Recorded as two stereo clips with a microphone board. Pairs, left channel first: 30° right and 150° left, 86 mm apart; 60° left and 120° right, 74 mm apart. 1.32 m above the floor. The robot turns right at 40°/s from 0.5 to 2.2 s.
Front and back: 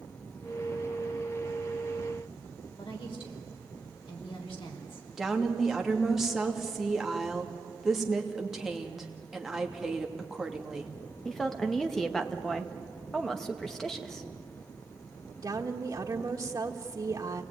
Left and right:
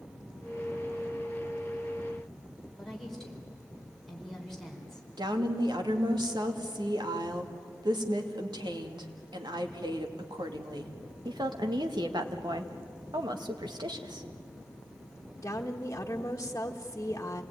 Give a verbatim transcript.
But I used to, and he understands. Down in the uttermost South Sea Isle, this myth obtained, and I paid accordingly. He felt uneasy about the boy, almost superstitious. Down in the uttermost South Sea Isle,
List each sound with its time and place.
2.8 s a woman speaking: 25° right, 5 m
5.2 s a woman speaking: 125° right, 2.5 m
11.2 s a woman speaking: 115° right, 1.9 m
15.4 s a woman speaking: 110° left, 1.4 m